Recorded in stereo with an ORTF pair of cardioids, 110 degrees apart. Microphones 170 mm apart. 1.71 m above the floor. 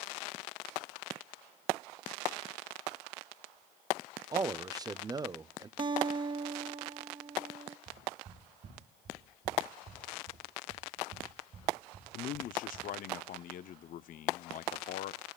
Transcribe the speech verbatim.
Oliver said no. The moon was just riding up on the edge of the ravine, and like a bark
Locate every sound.
4.3 s a man speaking: 20° right, 0.6 m
5.8 s a guitar: 25° right, 0.8 m
7.9 s footsteps: 55° right, 6.5 m
12.1 s a man speaking: 55° left, 0.8 m